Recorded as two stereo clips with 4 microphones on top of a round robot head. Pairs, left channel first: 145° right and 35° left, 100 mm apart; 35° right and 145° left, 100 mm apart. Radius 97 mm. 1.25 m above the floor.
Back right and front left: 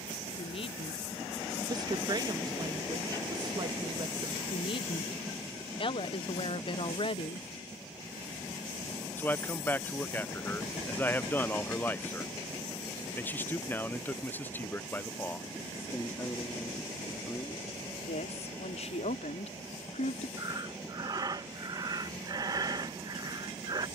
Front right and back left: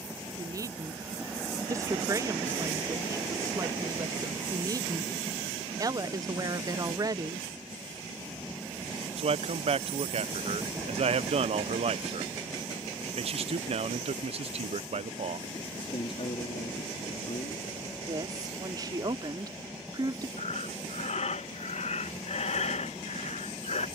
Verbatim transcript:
You needn't. Mister Graham's language was slightly lifted. You needn't. Ella is aware of it already. So I've come back to look after her, as I have done all her life, sir. Then she stooped down and took Missus T-Bird by the paw. This, when she opened, proved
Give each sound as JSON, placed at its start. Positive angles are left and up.
{"t": 0.4, "sound": "a woman speaking", "azimuth_deg": -160}
{"t": 1.7, "sound": "a woman speaking", "azimuth_deg": 85}
{"t": 4.5, "sound": "a woman speaking", "azimuth_deg": -165}
{"t": 9.2, "sound": "a man speaking", "azimuth_deg": 145}
{"t": 15.8, "sound": "a man speaking", "azimuth_deg": -75}
{"t": 18.0, "sound": "a woman speaking", "azimuth_deg": -160}
{"t": 20.4, "sound": "breathing", "azimuth_deg": -20}